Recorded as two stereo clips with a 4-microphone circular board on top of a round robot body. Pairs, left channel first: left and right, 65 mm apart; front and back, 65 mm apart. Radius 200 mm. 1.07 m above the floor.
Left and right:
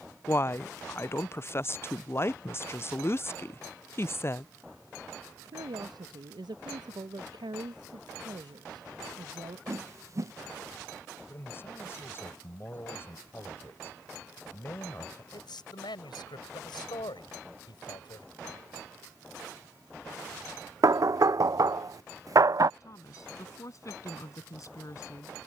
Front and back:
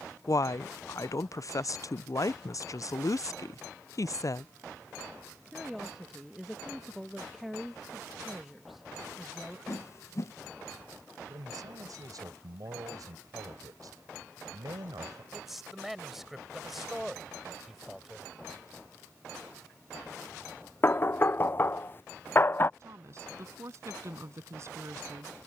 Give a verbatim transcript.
"Why, I don't profess to like Mister Zalewski," he said. Curiosity is a principle that carries its pleasures as well as... In the sciences of morals and politics, men are... It's the manuscript of a story, he faltered. Thomas, the fourth victim of the conspiracy,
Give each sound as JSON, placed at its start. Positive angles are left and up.
{"t": 0.3, "sound": "a woman speaking", "azimuth_deg": 35}
{"t": 5.5, "sound": "a woman speaking", "azimuth_deg": -95}
{"t": 9.7, "sound": "a whoosh", "azimuth_deg": -45}
{"t": 11.3, "sound": "a man speaking", "azimuth_deg": 150}
{"t": 15.3, "sound": "a man speaking", "azimuth_deg": 95}
{"t": 20.8, "sound": "knocking", "azimuth_deg": -55}
{"t": 22.8, "sound": "a woman speaking", "azimuth_deg": 135}